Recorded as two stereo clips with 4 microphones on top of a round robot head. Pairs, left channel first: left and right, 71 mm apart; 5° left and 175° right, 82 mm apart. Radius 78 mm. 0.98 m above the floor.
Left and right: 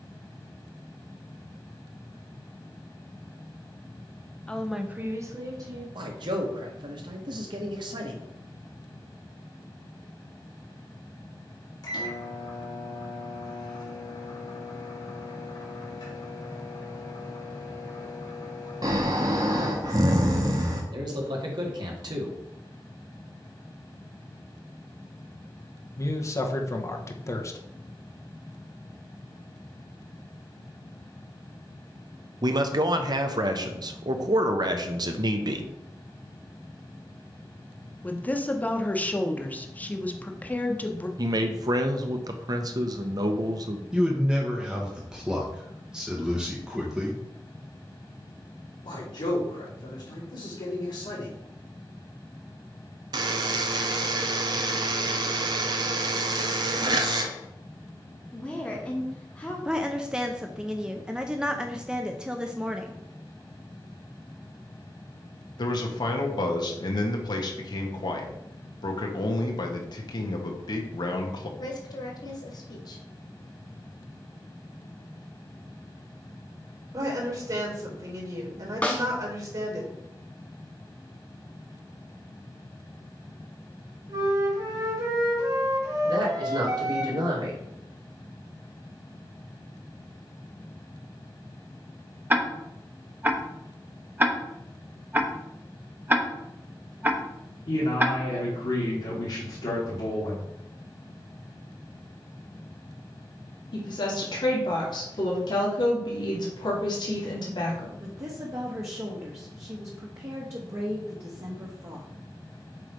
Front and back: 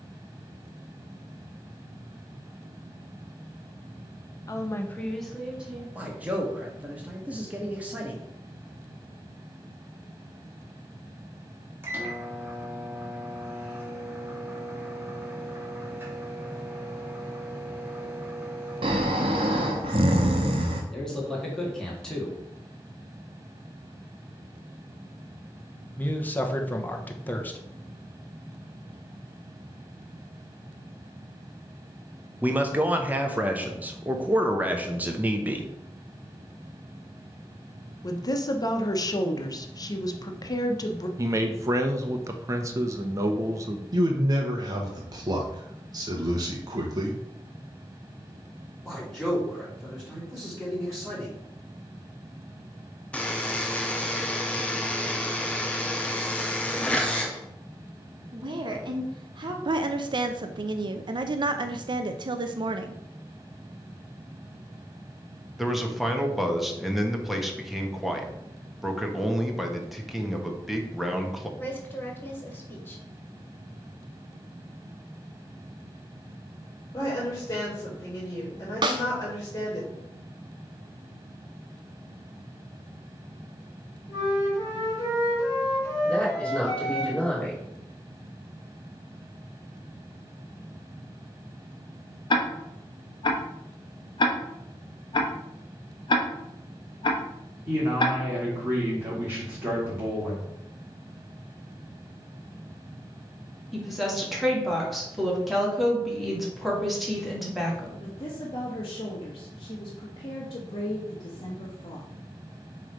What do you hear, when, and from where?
4.5 s a woman speaking: 25° left, 1.0 m; by 5.8 s 100° right, 1.6 m
6.0 s a man speaking: 100° right, 1.3 m
11.8 s a microwave: 120° left, 1.7 m
18.8 s snoring: 145° right, 0.7 m
20.9 s a man speaking: 80° right, 1.9 m
26.0 s a man speaking: 65° left, 1.1 m
32.4 s a man speaking: 105° right, 0.8 m
38.0 s a woman speaking: 25° left, 1.2 m
41.2 s a man speaking: 120° right, 0.8 m
43.9 s a man speaking: 170° right, 1.0 m
48.9 s a man speaking: 95° left, 3.5 m
53.1 s a buzzer: 75° right, 0.6 m
58.3 s a woman speaking: 160° left, 1.3 m
59.6 s a woman speaking: 170° right, 0.5 m
65.6 s a man speaking: 95° left, 1.3 m
71.6 s a woman speaking: 70° left, 2 m
76.9 s a woman speaking: 55° right, 3 m
78.8 s a snare drum: 170° left, 0.5 m
84.1 s a flute: 60° right, 3.5 m
86.0 s a woman speaking: 75° right, 2.5 m
92.3 s ticking: 25° right, 1.1 m
97.7 s a man speaking: 120° left, 2.5 m
103.7 s a woman speaking: 95° left, 2.5 m
108.0 s a woman speaking: 40° right, 1.3 m